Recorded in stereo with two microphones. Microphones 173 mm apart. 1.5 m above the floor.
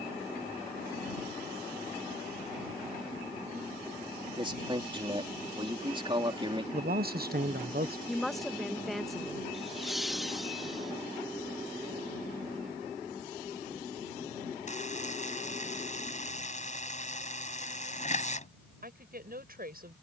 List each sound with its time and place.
4.4 s a man speaking: 30° right (ahead or behind)
6.7 s a man speaking: 65° right (ahead or behind)
8.1 s a woman speaking: centre (ahead or behind)
9.5 s laughter: centre (ahead or behind)
14.7 s a buzzer: 45° left (ahead or behind)
18.8 s a woman speaking: 60° right (ahead or behind)